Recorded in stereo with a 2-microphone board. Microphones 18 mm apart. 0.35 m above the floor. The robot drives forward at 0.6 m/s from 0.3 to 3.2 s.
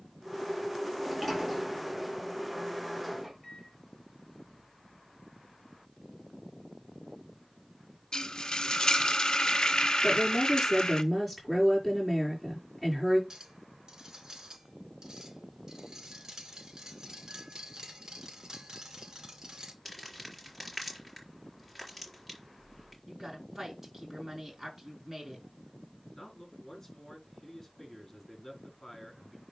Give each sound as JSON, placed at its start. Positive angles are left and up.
{"t": 1.0, "sound": "a sliding door", "side_deg": 0, "distance_m": 5.0}
{"t": 3.4, "sound": "a microwave", "side_deg": -5, "distance_m": 5.5}
{"t": 8.1, "sound": "frying", "side_deg": 45, "distance_m": 0.9}
{"t": 10.0, "sound": "a woman speaking", "side_deg": 0, "distance_m": 5.5}
{"t": 13.3, "sound": "a clink", "side_deg": -35, "distance_m": 2.0}
{"t": 19.9, "sound": "crumpling", "side_deg": 0, "distance_m": 4.0}
{"t": 23.1, "sound": "a woman speaking", "side_deg": -20, "distance_m": 4.5}
{"t": 26.2, "sound": "a man speaking", "side_deg": 20, "distance_m": 4.5}